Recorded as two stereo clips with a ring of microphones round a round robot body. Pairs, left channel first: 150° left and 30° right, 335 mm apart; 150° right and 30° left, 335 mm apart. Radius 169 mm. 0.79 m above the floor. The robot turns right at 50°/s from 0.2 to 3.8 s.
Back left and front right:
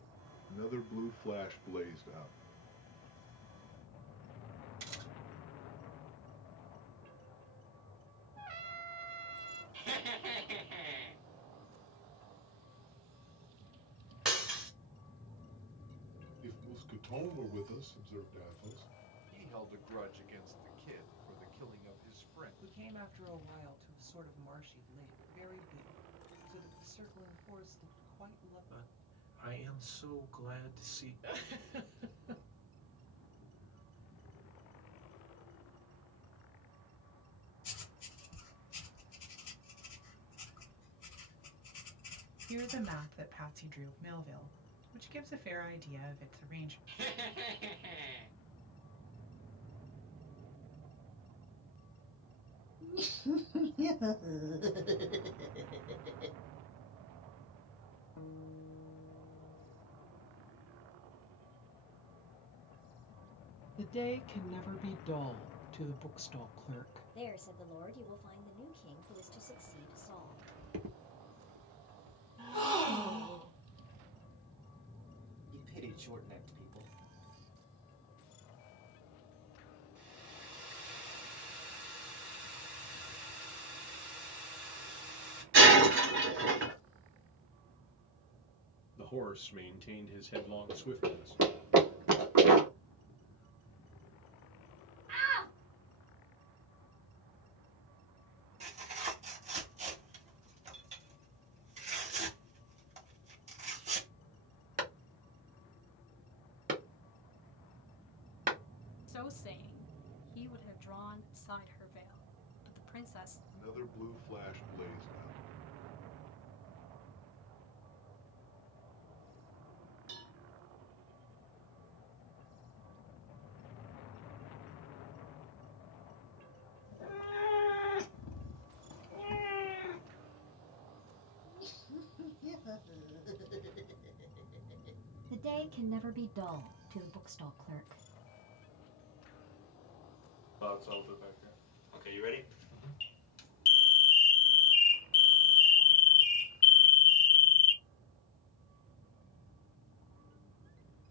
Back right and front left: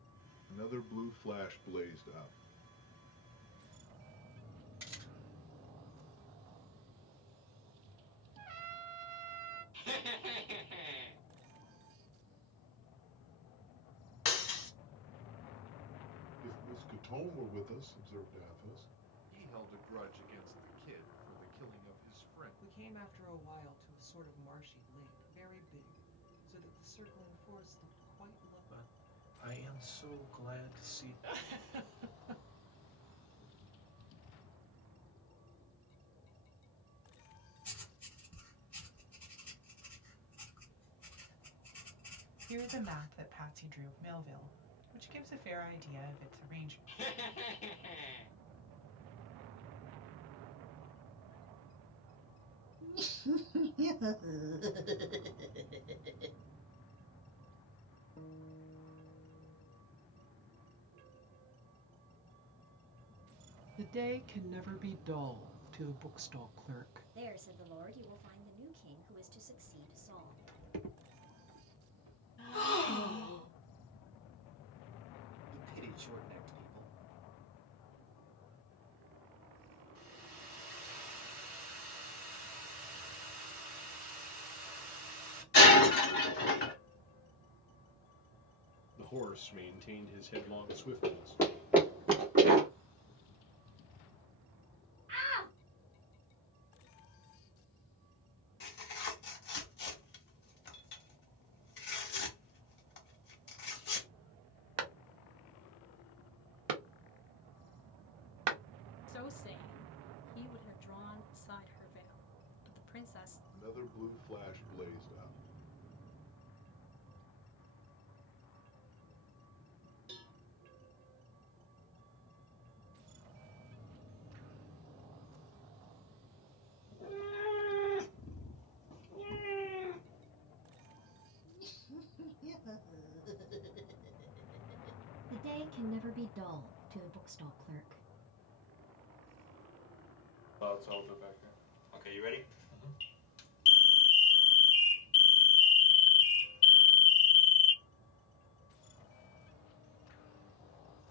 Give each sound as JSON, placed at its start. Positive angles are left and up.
{"t": 0.5, "sound": "a man speaking", "azimuth_deg": 170, "distance_m": 0.7}
{"t": 4.8, "sound": "a camera shutter", "azimuth_deg": -55, "distance_m": 1.2}
{"t": 8.4, "sound": "a trumpet", "azimuth_deg": -10, "distance_m": 0.6}
{"t": 9.7, "sound": "laughter", "azimuth_deg": -25, "distance_m": 1.6}
{"t": 14.2, "sound": "breaking glass", "azimuth_deg": -120, "distance_m": 1.0}
{"t": 16.4, "sound": "a man speaking", "azimuth_deg": -25, "distance_m": 1.3}
{"t": 19.3, "sound": "a man speaking", "azimuth_deg": -10, "distance_m": 0.9}
{"t": 22.6, "sound": "a woman speaking", "azimuth_deg": -90, "distance_m": 0.9}
{"t": 28.7, "sound": "a man speaking", "azimuth_deg": -75, "distance_m": 1.2}
{"t": 31.2, "sound": "a giggle", "azimuth_deg": 25, "distance_m": 0.6}
{"t": 37.6, "sound": "writing", "azimuth_deg": 125, "distance_m": 0.9}
{"t": 42.5, "sound": "a woman speaking", "azimuth_deg": 30, "distance_m": 1.1}
{"t": 46.9, "sound": "laughter", "azimuth_deg": -85, "distance_m": 1.0}
{"t": 52.8, "sound": "laughter", "azimuth_deg": 50, "distance_m": 0.8}
{"t": 58.2, "sound": "a guitar", "azimuth_deg": 145, "distance_m": 0.5}
{"t": 63.8, "sound": "a woman speaking", "azimuth_deg": 80, "distance_m": 0.6}
{"t": 67.2, "sound": "a woman speaking", "azimuth_deg": 80, "distance_m": 0.7}
{"t": 69.6, "sound": "footsteps", "azimuth_deg": 45, "distance_m": 1.0}
{"t": 72.4, "sound": "a gasp", "azimuth_deg": -100, "distance_m": 1.2}
{"t": 75.5, "sound": "a man speaking", "azimuth_deg": -30, "distance_m": 1.4}
{"t": 80.0, "sound": "a hair dryer", "azimuth_deg": 55, "distance_m": 1.3}
{"t": 85.5, "sound": "breaking glass", "azimuth_deg": -90, "distance_m": 1.2}
{"t": 89.0, "sound": "a man speaking", "azimuth_deg": -170, "distance_m": 0.7}
{"t": 90.3, "sound": "running footsteps", "azimuth_deg": -105, "distance_m": 1.2}
{"t": 95.1, "sound": "a shout", "azimuth_deg": -20, "distance_m": 1.5}
{"t": 98.6, "sound": "tearing paper", "azimuth_deg": -95, "distance_m": 0.8}
{"t": 104.8, "sound": "a clap", "azimuth_deg": 35, "distance_m": 0.8}
{"t": 109.1, "sound": "a woman speaking", "azimuth_deg": 165, "distance_m": 0.6}
{"t": 113.5, "sound": "a man speaking", "azimuth_deg": 135, "distance_m": 0.9}
{"t": 120.1, "sound": "a cowbell", "azimuth_deg": -40, "distance_m": 0.8}
{"t": 126.8, "sound": "a cat meowing", "azimuth_deg": 140, "distance_m": 0.6}
{"t": 131.4, "sound": "laughter", "azimuth_deg": 165, "distance_m": 0.8}
{"t": 135.3, "sound": "a woman speaking", "azimuth_deg": -20, "distance_m": 0.6}
{"t": 140.6, "sound": "an alarm", "azimuth_deg": -170, "distance_m": 0.7}